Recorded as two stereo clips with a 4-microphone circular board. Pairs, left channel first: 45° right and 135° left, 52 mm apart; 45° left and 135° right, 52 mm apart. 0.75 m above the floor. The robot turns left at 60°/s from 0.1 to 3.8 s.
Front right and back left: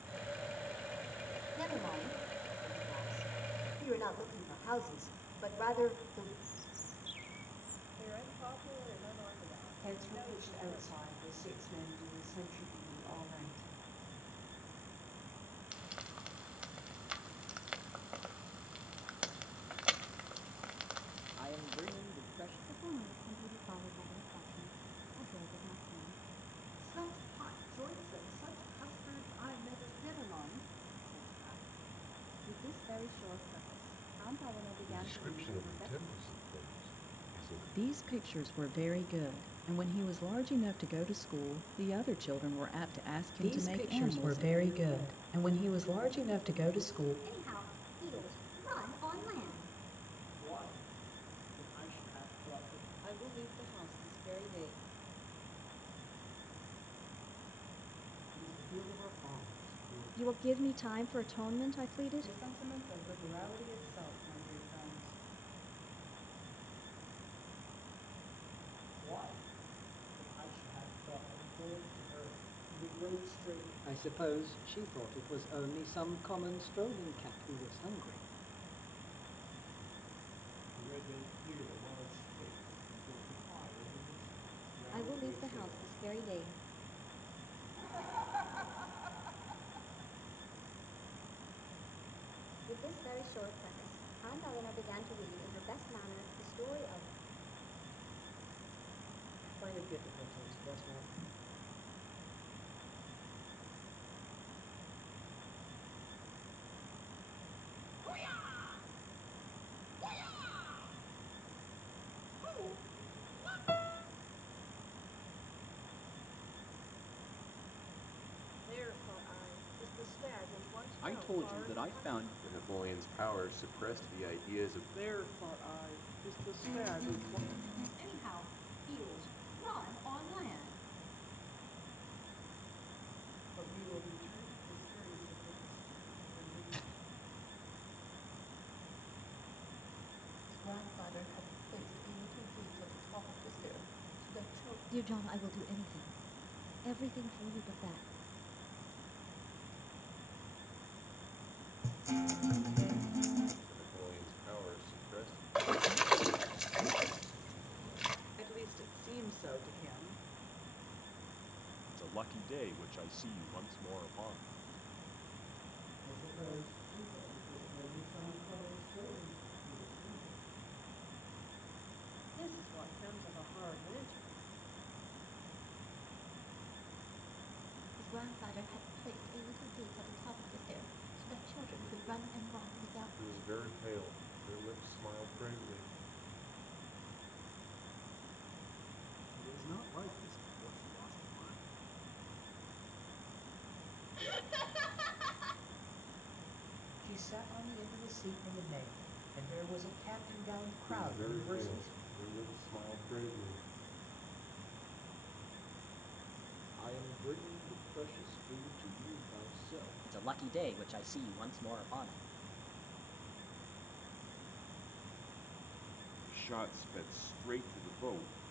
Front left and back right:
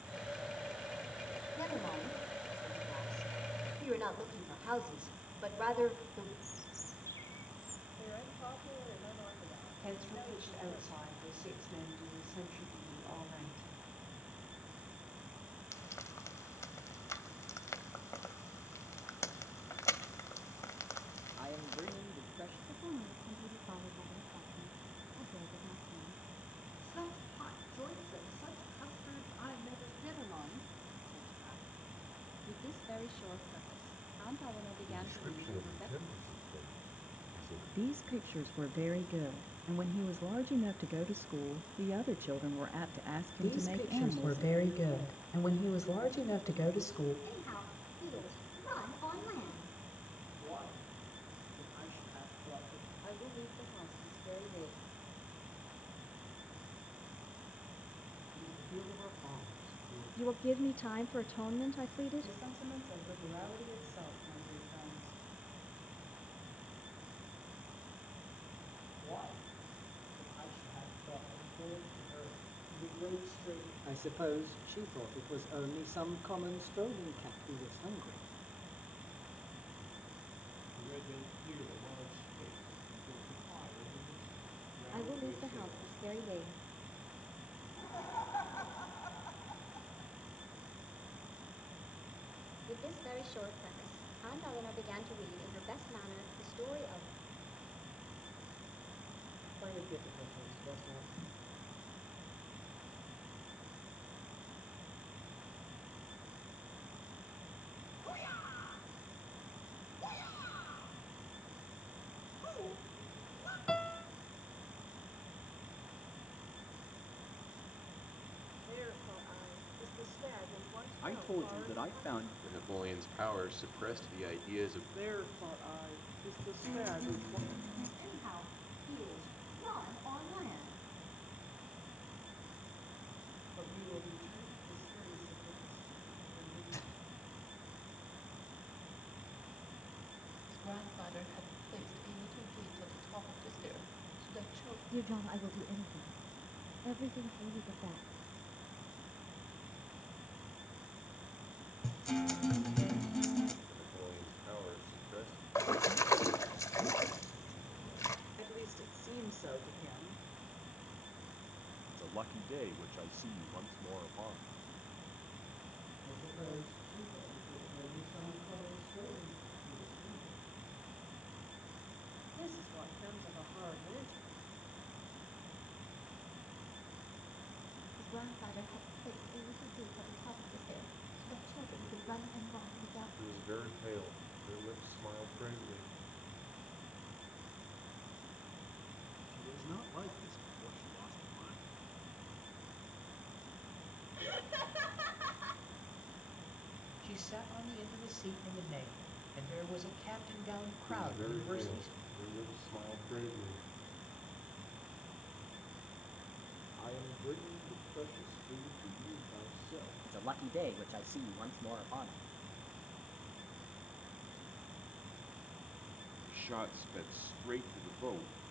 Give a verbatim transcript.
Never mind, said the cat. We are not looking for houses, but rather the... They're unpopular and unorthodox. Heads were pitched outside, the six men doing sentry duty all night. I am bringing the fresh... The full note simply followed by the reflection. A joy did not sing. Such hot joints and such custards I've never seen in mine, said Scrap. With this very show of purpose, Aunt Elinor began to read from Rebecca. These pictures were very good, and when he was large enough to go to school, the other children were apt to ask him These to make animals. These pictures were very good, and when he was large enough to go to school... Anyhow, eels run on land. Why? Then I should have brought them. I will leave the house, it's very big. It is the field of our fathers. Your... You will give me time for atonement, I pleaded. The sentiments of liberality itself, my dear friends. Why? Then I should have thought of going to her in the great strait. I suppose she thought it was only some common strolling cat who was hungry. The red men cleared a large space and built a fire in the midst of it. I will leave the house this very day. With this very short preface, Aunt Elinor began to read in her best manner the story of... I find it difficult to express my... Therefore I, Mister Staggles, once I told you that I found... The Napoleon's power suppressed the ideas of... Therefore I, Mister Staggles, once... Anyhow, eels run on land. But we will return to the series of your history when we... Grandfather had placed a little gate at the top of the stairs so that children... Dear John, I will do anything. Everything for you but that. The Napoleon's power suppressed... At least it seems so to him. It's a lucky day which I see you once more upon. I suppose she thought it was only some common strolling cat who was hungry. This is what comes of a hard winter. His grandfather had placed a little gate at the top of the stairs so that children could run and romp without... He was very pale. Her lips smiled bravely. She was not like this before she lost her mind. She sat on the end of a seat in the nave, and there was a cap-and-gown crowd of universities. Her lips smiled bravely. I am bringing the precious food to you myself. It's a lucky day which I see you once more upon it. The shot sped straight for the boat,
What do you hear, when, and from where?
1.6 s a woman speaking: 65° left, 3.5 m; by 6.3 s 70° right, 3.5 m
6.4 s a bird: 65° left, 4 m
8.0 s a woman speaking: 85° left, 4 m
9.8 s a woman speaking: 160° left, 5.5 m
15.7 s frying: 65° left, 1.8 m
21.4 s a man speaking: straight behind, 1.2 m
22.7 s a woman speaking: 170° right, 0.9 m
26.8 s a woman speaking: 105° left, 9 m
30.0 s a woman speaking: 165° left, 1.7 m
32.5 s a woman speaking: 120° left, 1.3 m
34.9 s a man speaking: 125° right, 3 m
37.8 s a woman speaking: 145° right, 0.8 m
43.4 s a woman speaking: 55° left, 3.5 m
47.2 s a woman speaking: 95° left, 7 m
50.4 s a man speaking: 100° right, 7.5 m
53.0 s a woman speaking: 55° left, 2.5 m
58.4 s a man speaking: 160° left, 6.5 m
60.2 s a woman speaking: 25° left, 0.9 m
62.2 s a woman speaking: 165° right, 4.5 m
69.0 s a man speaking: 115° left, 4.5 m
73.8 s a man speaking: 105° right, 1.8 m
80.8 s a man speaking: 165° left, 6.5 m
84.9 s a woman speaking: 110° right, 1.5 m
87.6 s laughter: 70° left, 6 m
92.7 s a woman speaking: 50° right, 3 m
99.4 s a man speaking: 145° right, 2 m
101.1 s a thud: straight behind, 10 m
108.0 s a shout: 75° left, 5.5 m
113.7 s a piano: 25° right, 1.0 m
118.7 s a woman speaking: 120° right, 2 m
121.0 s a man speaking: 15° left, 1.5 m
122.4 s a man speaking: 65° right, 1.8 m
124.9 s a woman speaking: 100° right, 1.7 m
126.4 s a guitar: 175° right, 1.9 m
128.0 s a woman speaking: 125° right, 7 m
133.6 s a woman speaking: 95° right, 4 m
136.7 s tearing paper: 25° left, 3 m
140.5 s a woman speaking: 45° right, 4 m
144.9 s a woman speaking: 125° right, 1.0 m
151.8 s a guitar: 125° left, 2 m
153.7 s a man speaking: 160° right, 2 m
155.6 s a splash: 55° left, 1.8 m
158.4 s a woman speaking: 165° right, 2.5 m
161.9 s a man speaking: 115° right, 0.6 m
166.0 s a man speaking: 145° left, 10 m
172.4 s a woman speaking: 95° right, 3.5 m
178.0 s a woman speaking: 65° left, 4.5 m
183.2 s a man speaking: straight behind, 2 m
189.3 s a man speaking: 55° right, 8.5 m
194.2 s laughter: 110° right, 1.5 m
197.0 s a man speaking: 145° left, 3.5 m
200.9 s a man speaking: 20° right, 4.5 m
206.8 s a man speaking: 80° left, 2 m
210.1 s a man speaking: 125° right, 1.1 m
216.3 s a man speaking: 85° right, 1.4 m